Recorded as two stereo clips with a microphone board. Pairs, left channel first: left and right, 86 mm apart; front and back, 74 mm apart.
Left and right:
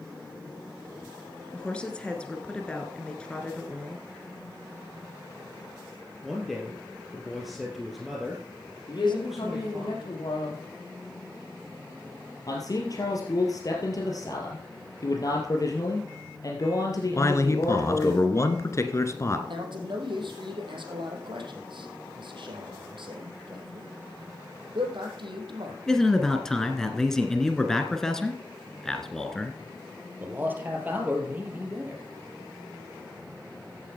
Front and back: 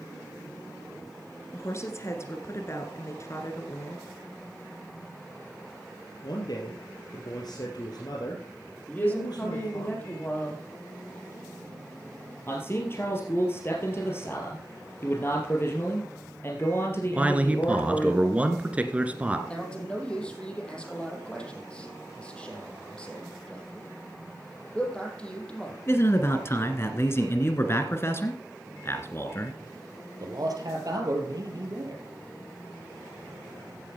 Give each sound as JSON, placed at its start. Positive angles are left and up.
{"t": 1.5, "sound": "a woman speaking", "azimuth_deg": 20, "distance_m": 1.6}
{"t": 6.2, "sound": "a man speaking", "azimuth_deg": 0, "distance_m": 2.5}
{"t": 8.9, "sound": "a woman speaking", "azimuth_deg": 65, "distance_m": 4.5}
{"t": 12.5, "sound": "a man speaking", "azimuth_deg": 50, "distance_m": 2.5}
{"t": 17.1, "sound": "a man speaking", "azimuth_deg": 115, "distance_m": 1.4}
{"t": 19.5, "sound": "a man speaking", "azimuth_deg": -75, "distance_m": 3.5}
{"t": 25.9, "sound": "a man speaking", "azimuth_deg": 10, "distance_m": 1.9}
{"t": 30.2, "sound": "a man speaking", "azimuth_deg": -155, "distance_m": 3.5}